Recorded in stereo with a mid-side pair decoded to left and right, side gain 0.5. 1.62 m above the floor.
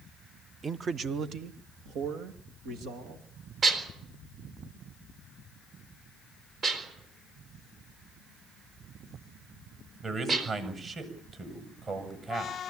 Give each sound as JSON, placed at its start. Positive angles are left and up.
{"t": 0.6, "sound": "a man speaking", "azimuth_deg": -35, "distance_m": 1.2}
{"t": 3.6, "sound": "dishes clattering", "azimuth_deg": -45, "distance_m": 4.5}
{"t": 10.0, "sound": "a man speaking", "azimuth_deg": -35, "distance_m": 7.0}